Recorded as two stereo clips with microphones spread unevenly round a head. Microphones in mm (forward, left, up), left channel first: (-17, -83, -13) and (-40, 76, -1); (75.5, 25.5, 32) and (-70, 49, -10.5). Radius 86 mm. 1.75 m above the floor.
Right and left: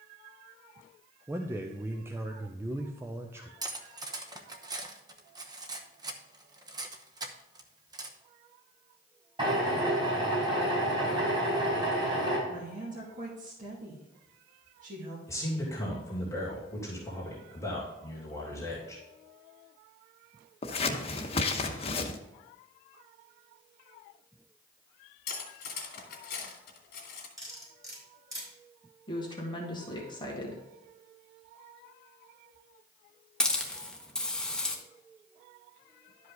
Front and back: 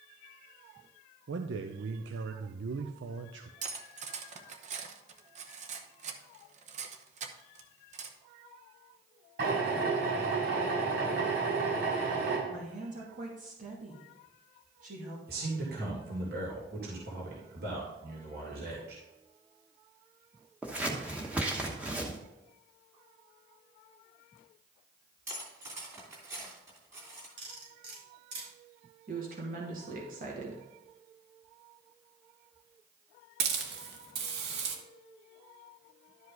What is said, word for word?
One day, we encountered a newly fallen tree. My hands are quite steady. She helped. It seemed to come from the barrel, which was bobbing about near the water's edge. He was tremendously excited.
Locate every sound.
1.3 s a man speaking: 170° left, 0.6 m
3.6 s cutlery clinking: 135° left, 0.9 m
9.4 s a drill: 155° left, 5 m
12.5 s a woman speaking: 135° left, 2 m
15.3 s a man speaking: 155° right, 3 m
20.6 s scissors: 85° right, 1.0 m
25.3 s cutlery clinking: 105° right, 2.5 m
27.4 s cutlery clinking: 165° left, 5 m
29.1 s a woman speaking: 145° right, 2 m
33.4 s a hiss: 170° right, 1.3 m